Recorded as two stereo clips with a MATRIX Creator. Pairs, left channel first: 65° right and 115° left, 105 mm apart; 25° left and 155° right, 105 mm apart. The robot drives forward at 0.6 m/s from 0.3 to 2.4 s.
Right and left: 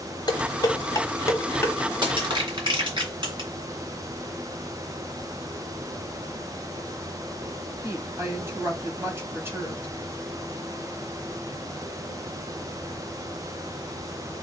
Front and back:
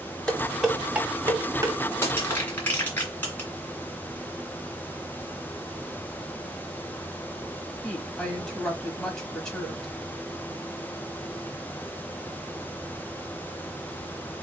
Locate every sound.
0.3 s dishes clattering: 60° right, 1.1 m; by 1.8 s 125° right, 1.2 m
2.0 s crushing: 85° left, 2.5 m; by 3.5 s 90° left, 2.5 m
7.8 s a woman speaking: 100° left, 1.6 m